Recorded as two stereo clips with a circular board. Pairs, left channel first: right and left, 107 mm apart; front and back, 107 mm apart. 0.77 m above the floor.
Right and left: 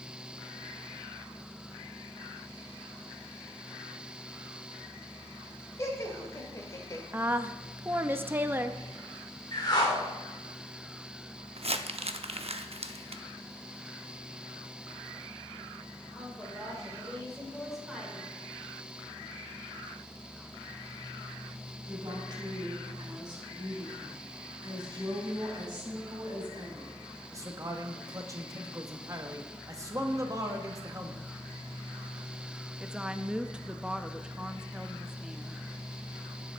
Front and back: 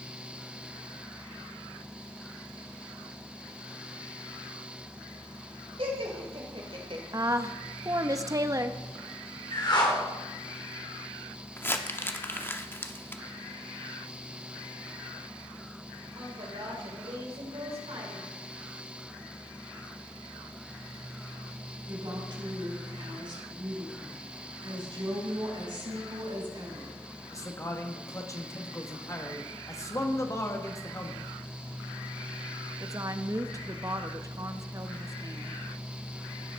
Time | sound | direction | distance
5.8 | laughter | 150° right | 2.5 m
7.1 | a woman speaking | 145° left | 0.5 m
9.5 | a whoosh | 40° right | 1.6 m
11.6 | crumpling | 70° left | 0.6 m
16.1 | a woman speaking | straight behind | 3.5 m
21.9 | a woman speaking | 140° left | 4 m
27.3 | a man speaking | 45° left | 1.2 m
32.8 | a woman speaking | 165° left | 0.5 m